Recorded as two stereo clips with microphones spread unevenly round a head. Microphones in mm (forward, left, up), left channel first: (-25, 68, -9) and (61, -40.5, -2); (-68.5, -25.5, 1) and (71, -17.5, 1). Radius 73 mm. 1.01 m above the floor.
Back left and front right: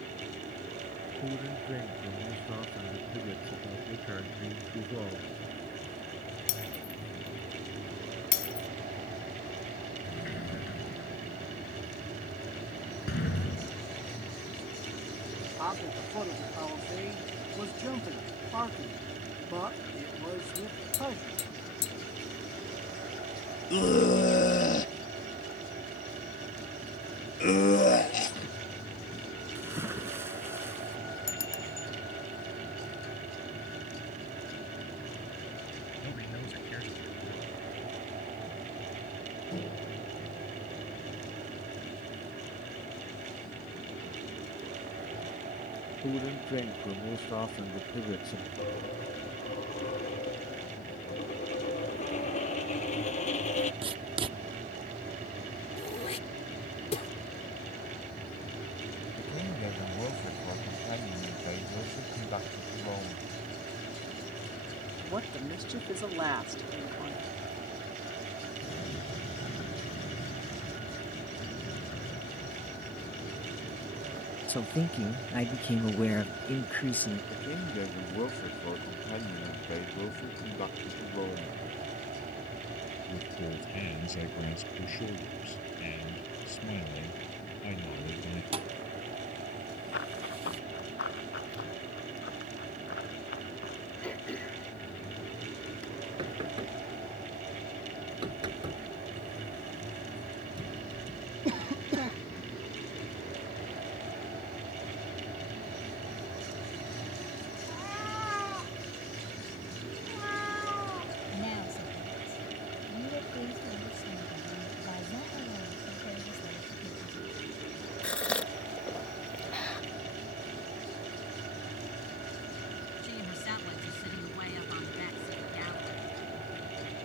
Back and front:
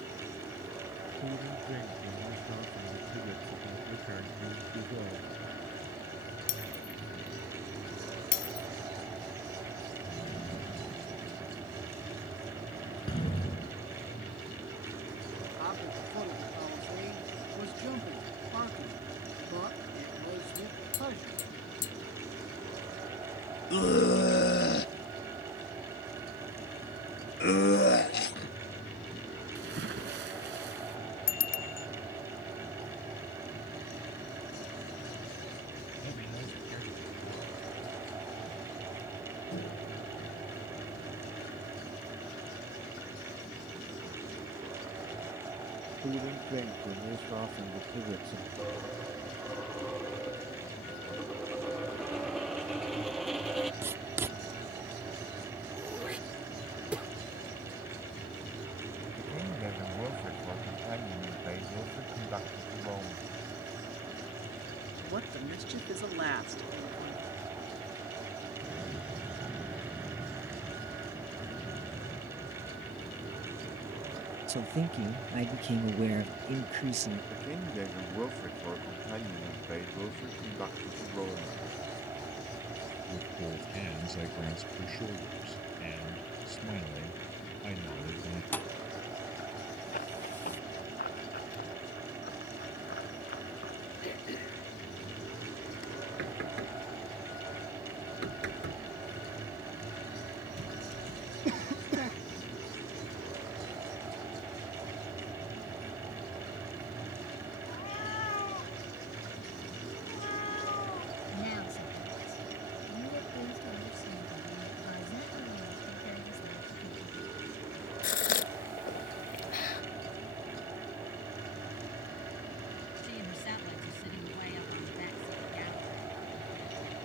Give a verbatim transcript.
Children drinking myself and the pivots about which our dreams revolve. Up at the foot of the palisade was jumping, barking, but it was with pleasure. Food and drink were most often the pivots of What the mischief is a last? So thinking, I became aware of increasing the king gave a welfare for a companion and by welfare conducted the role. With both hands I glanced her shoulders, and, smiling, I nodded back.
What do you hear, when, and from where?
1.2 s a man speaking: 25° left; by 5.3 s 35° left
6.5 s breaking glass: 155° left
10.0 s a sliding door: 120° left
15.6 s a man speaking: 20° left
20.6 s tapping: 140° left
23.7 s a scream: 165° left
29.6 s a splash: 20° left
31.3 s a bicycle bell: 160° right
36.0 s a man speaking: 135° left
39.5 s a microwave: 170° right
46.0 s a man speaking: 65° left
48.6 s a dropped coin: 90° left
53.8 s writing: 60° right
55.8 s throat clearing: 85° left
59.2 s a man speaking: 80° left
65.1 s a woman speaking: 10° left
68.6 s an explosion: 85° left
74.5 s a man speaking: 50° left
77.3 s a man speaking: 90° left
83.1 s a man speaking: 95° left
88.5 s a thud: 100° right
89.9 s running footsteps: 140° left; by 93.8 s 160° left
94.0 s throat clearing: 150° right
96.2 s knocking: 5° left
101.5 s a cough: 10° right
107.7 s a cat meowing: 135° right
111.3 s a woman speaking: 175° right
118.0 s a gasp: 150° right
123.0 s a woman speaking: 140° left